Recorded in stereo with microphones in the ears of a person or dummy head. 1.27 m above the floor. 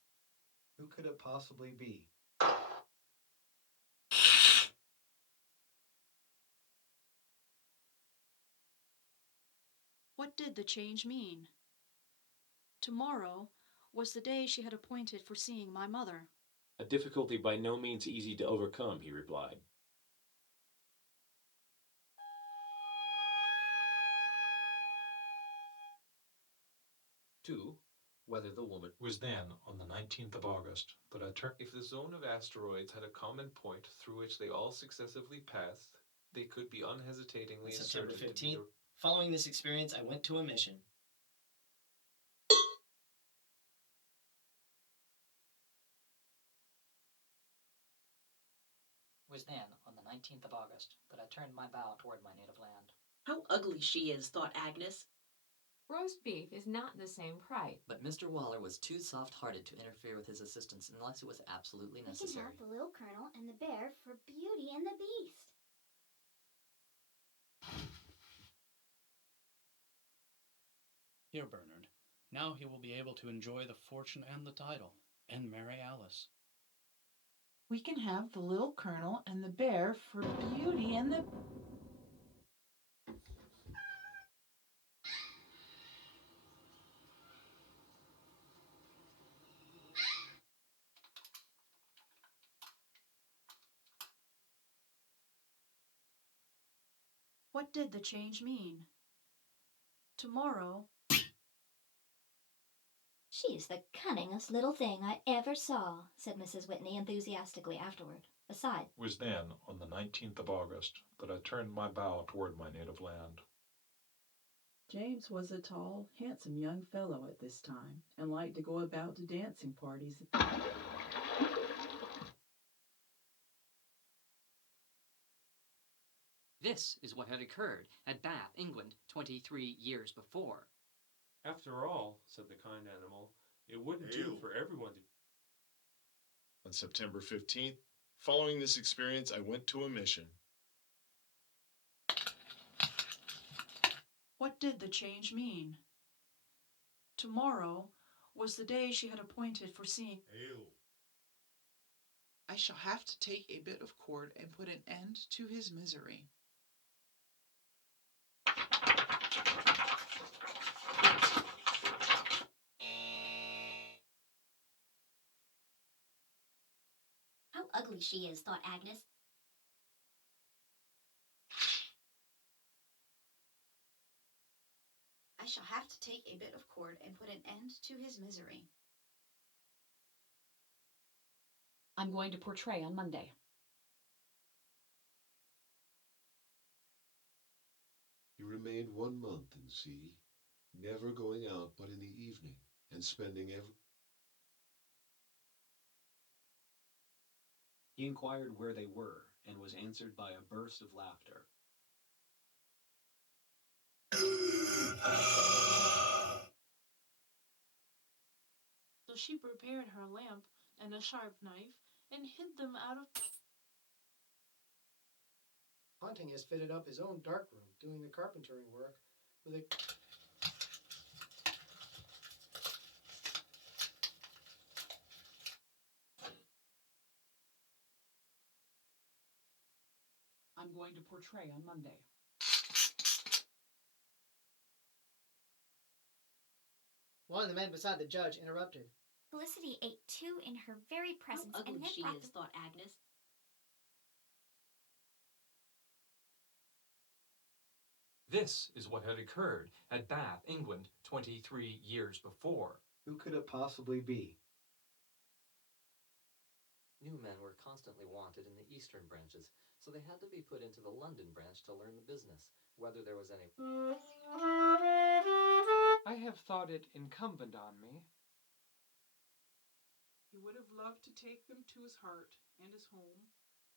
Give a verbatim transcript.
Who could it possibly be? What did the change mean? Tomorrow was the day she had appointed for seeing my mother. A difficulty by no means easy to overcome, he replied. Two, whether the woman... It was then, on the nineteenth of August, that I turned... If the zone of asteroids had a common point through which they all successively passed, they could be unhesitatingly... September fifteenth. Following this experience, I went to a mission. It was then, on the nineteenth of August, that I turned my bow toward my native land. How ugly she is, thought Agnes. Roast beef is not the same price. But Mister Waller was too soft-hearted to interfere with his assistance unless it was absolutely necessary. We can have the little colonel and the bear for Beauty and the Beast. Here, Bernard. Now he will be able to enjoy the fortune and the title, and marry Alice. We can have the little colonel and the bear for Beauty and the... What did the change mean? Tomorrow... She's the cunningest little thing I ever saw, said Missus Whitney enthusiastically afterward. Aside. It was then, on the nineteenth of August, that I turned my bow toward my native land. James was a tall, handsome young fellow at this time, and liked to go about to dancing parties. This is what had occurred at Bath, England, twenty-three years before. After all, said the kind animal, it wouldn't Ew. do for everyone to... On September fifteenth, following this experience, I went to a mission. What did the change mean? Tomorrow was the day she had appointed for seeing... Ew. I shall have to take a bit of cord and put an end to his misery. Ugly she is, thought Agnes. I shall have to take a bit of cord and put an end to his misery. I'm going to portray on Monday. He remained one month in sea, never going out but in the evening, and spending every... He inquired where they were, and was answered by a burst of laughter. So she prepared her lamp and a sharp knife, and hid them out of... Ponting has fitted up his own dark room, doing the carpentering work with a... I'm going to portray on Monday. One of the men beside the judge interrupted. Felicity ate two in her very presence. How ugly and then she is, the... thought Agnes. This is what had occurred at Bath, England, twenty-three years before. Who could it possibly be? New men were constantly wanted in the eastern branches, so they had to be put into the London branch to learn the business, whether there was any... I have thought it incumbent on me. He would have loved to take them to his heart and his home,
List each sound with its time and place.
0.8 s a man speaking: 80° right, 1.8 m
2.4 s a gunshot: 65° right (ahead or behind), 1.6 m
4.1 s a hiss: 55° left (ahead or behind), 1.2 m
10.2 s a woman speaking: 60° left (ahead or behind), 0.6 m
16.8 s a man speaking: 25° right (ahead or behind), 0.7 m
22.2 s a flute: 35° left (ahead or behind), 1.4 m
27.4 s a man speaking: 60° left (ahead or behind), 0.8 m
29.0 s a man speaking: 55° right (ahead or behind), 1.9 m
31.6 s a man speaking: 75° right (ahead or behind), 1.6 m
37.6 s a man speaking: 65° right (ahead or behind), 1.2 m
42.5 s a cowbell: 30° right (ahead or behind), 0.6 m
49.3 s a man speaking: 80° right, 1.4 m
53.3 s a woman speaking: 60° right (ahead or behind), 1.7 m
55.9 s a woman speaking: 50° left (ahead or behind), 1.1 m
57.9 s a man speaking: 80° right, 1.0 m
62.1 s a woman speaking: 60° right (ahead or behind), 1.7 m
67.6 s a thud: 45° left (ahead or behind), 1.1 m
71.3 s a man speaking: 35° right (ahead or behind), 0.5 m
77.7 s a woman speaking: 25° right (ahead or behind), 0.7 m
80.2 s an explosion: 35° right (ahead or behind), 1.1 m
83.1 s a cat meowing: 60° right (ahead or behind), 1.8 m
85.0 s a bird: 60° right (ahead or behind), 1.9 m
91.0 s crushing: 65° right (ahead or behind), 1.9 m
97.5 s a woman speaking: 65° right (ahead or behind), 0.8 m
101.1 s a clunk: 40° left (ahead or behind), 0.7 m
103.3 s a woman speaking: 25° left (ahead or behind), 0.8 m
109.0 s a man speaking: 10° right (ahead or behind), 1.0 m
114.9 s a woman speaking: 50° right (ahead or behind), 1.1 m
120.3 s a splash: 50° left (ahead or behind), 0.7 m
126.6 s a man speaking: 65° right (ahead or behind), 0.5 m
131.4 s a man speaking: 40° right (ahead or behind), 0.8 m
134.0 s a man speaking: 70° right (ahead or behind), 1.1 m
136.7 s a man speaking: 50° left (ahead or behind), 0.7 m
142.1 s crumpling: 10° left (ahead or behind), 0.5 m
144.4 s a woman speaking: 70° left (ahead or behind), 1.0 m
150.3 s a man speaking: 60° right (ahead or behind), 2 m
152.5 s a woman speaking: 65° right (ahead or behind), 0.6 m
158.5 s a rattle: 30° right (ahead or behind), 1.0 m
162.8 s a buzzer: 25° right (ahead or behind), 1.1 m
167.5 s a woman speaking: 75° right (ahead or behind), 1.9 m
171.5 s a rattle: 40° right (ahead or behind), 1.2 m
175.4 s a woman speaking: 55° right (ahead or behind), 2.0 m
182.0 s a woman speaking: 30° right (ahead or behind), 0.7 m
188.4 s a man speaking: 55° right (ahead or behind), 0.9 m
198.0 s a man speaking: 35° left (ahead or behind), 1.1 m
204.1 s breathing: 55° right (ahead or behind), 2 m
209.1 s a woman speaking: 80° right, 0.8 m
213.2 s a dropped coin: 55° right (ahead or behind), 2 m
216.0 s a man speaking: 75° right (ahead or behind), 1.5 m
219.7 s crumpling: 35° right (ahead or behind), 1.6 m
226.2 s a microwave: 40° right (ahead or behind), 0.8 m
230.6 s a woman speaking: 60° right (ahead or behind), 1.4 m
232.4 s a camera shutter: 5° left (ahead or behind), 0.9 m
237.3 s a man speaking: 45° right (ahead or behind), 0.6 m
239.3 s a woman speaking: 40° right (ahead or behind), 0.6 m
241.3 s a woman speaking: 40° left (ahead or behind), 1.5 m
248.3 s a man speaking: 75° right (ahead or behind), 1.7 m
253.1 s a man speaking: 30° right (ahead or behind), 1.2 m
257.0 s a man speaking: 55° right (ahead or behind), 1.8 m
263.6 s a flute: 45° right (ahead or behind), 1.5 m
266.1 s a man speaking: 25° left (ahead or behind), 0.6 m
270.3 s a woman speaking: 50° right (ahead or behind), 2 m